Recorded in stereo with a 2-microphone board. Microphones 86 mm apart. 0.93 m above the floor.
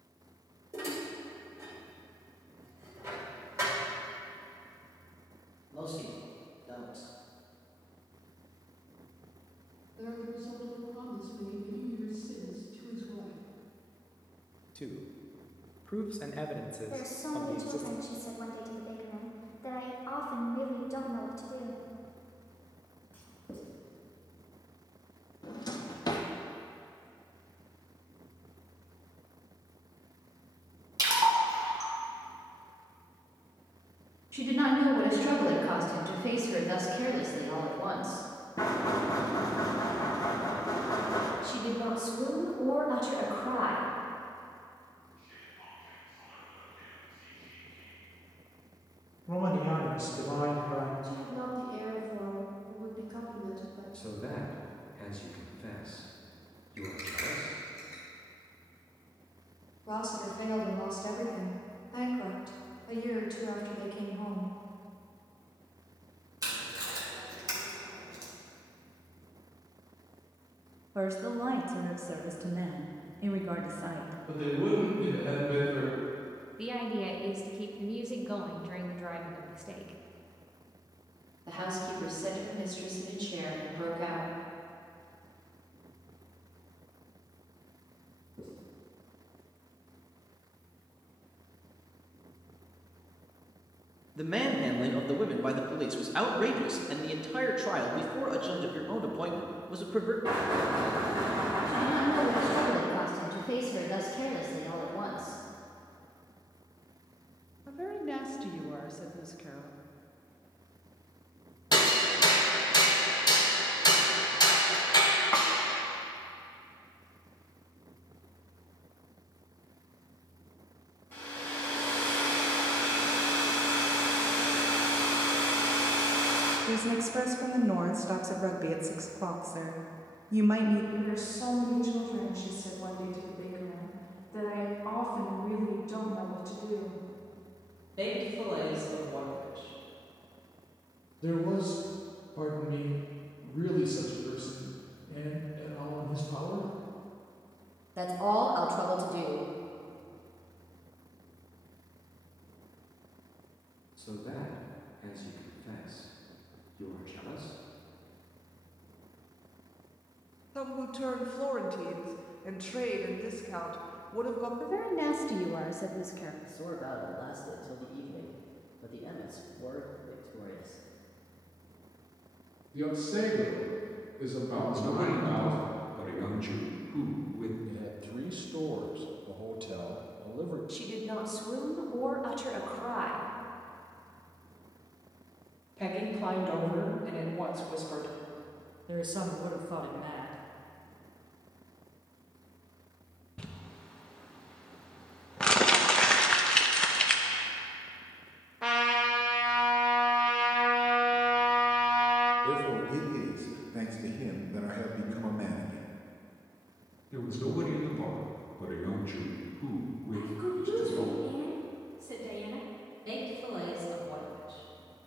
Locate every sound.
0.7 s dishes clattering: 35° right (ahead or behind), 2 m
5.7 s a man speaking: 10° right (ahead or behind), 2.5 m
10.0 s a woman speaking: 25° right (ahead or behind), 2.5 m
14.8 s a man speaking: 15° left (ahead or behind), 0.6 m
16.9 s a woman speaking: 35° left (ahead or behind), 0.9 m
23.1 s writing: 20° left (ahead or behind), 1.2 m
25.4 s a drawer: 50° left (ahead or behind), 0.6 m
31.0 s a splash: 45° right (ahead or behind), 1.4 m
34.3 s a woman speaking: 30° right (ahead or behind), 1.5 m
38.6 s knocking: 45° left (ahead or behind), 0.9 m
41.4 s a woman speaking: 55° right (ahead or behind), 2.5 m
45.2 s whispering: centre (ahead or behind), 2 m
49.3 s a man speaking: 30° left (ahead or behind), 1.1 m
51.0 s a woman speaking: 50° right (ahead or behind), 1.3 m
53.9 s a man speaking: 10° left (ahead or behind), 1.6 m
56.8 s a rattle: 40° right (ahead or behind), 2.5 m
59.9 s a woman speaking: 55° left (ahead or behind), 1.6 m
66.4 s tape being pulled: 45° right (ahead or behind), 1.4 m
71.0 s a woman speaking: 30° right (ahead or behind), 0.6 m
74.3 s a man speaking: 20° right (ahead or behind), 2.5 m
76.6 s a woman speaking: 5° right (ahead or behind), 0.8 m
81.5 s a woman speaking: 60° right (ahead or behind), 1.8 m
88.4 s writing: 70° right (ahead or behind), 2 m
94.2 s a man speaking: 10° right (ahead or behind), 0.7 m
100.2 s knocking: 55° right (ahead or behind), 2.5 m
101.7 s a woman speaking: 40° left (ahead or behind), 0.9 m
107.7 s a woman speaking: 10° left (ahead or behind), 0.7 m
111.7 s hammering: 60° left (ahead or behind), 1.5 m
115.3 s a snare drum: 20° left (ahead or behind), 0.5 m
121.1 s a hair dryer: 20° left (ahead or behind), 1.6 m
126.7 s a woman speaking: 35° right (ahead or behind), 0.6 m
131.0 s a woman speaking: 35° left (ahead or behind), 1.4 m
138.0 s a woman speaking: 50° right (ahead or behind), 2 m
141.2 s a man speaking: 65° left (ahead or behind), 0.8 m
148.0 s a woman speaking: 25° right (ahead or behind), 1.0 m
154.0 s a man speaking: 60° left (ahead or behind), 1.4 m
160.6 s a woman speaking: 10° left (ahead or behind), 0.9 m
164.6 s a woman speaking: 30° left (ahead or behind), 0.6 m
166.4 s a man speaking: 70° left (ahead or behind), 0.9 m
172.7 s a man speaking: 65° right (ahead or behind), 2 m
174.6 s a man speaking: 5° right (ahead or behind), 2 m
177.7 s a man speaking: 70° right (ahead or behind), 0.8 m
180.7 s a woman speaking: centre (ahead or behind), 1.2 m
185.8 s a woman speaking: 5° left (ahead or behind), 1.9 m
188.9 s a man speaking: 60° right (ahead or behind), 0.7 m
193.4 s crumpling: 10° left (ahead or behind), 0.5 m
198.6 s a trumpet: 10° right (ahead or behind), 0.8 m
202.4 s a man speaking: 30° right (ahead or behind), 0.9 m
207.1 s a man speaking: 30° left (ahead or behind), 1.6 m
210.1 s a woman speaking: 35° right (ahead or behind), 2.5 m
213.1 s a woman speaking: 50° right (ahead or behind), 1.9 m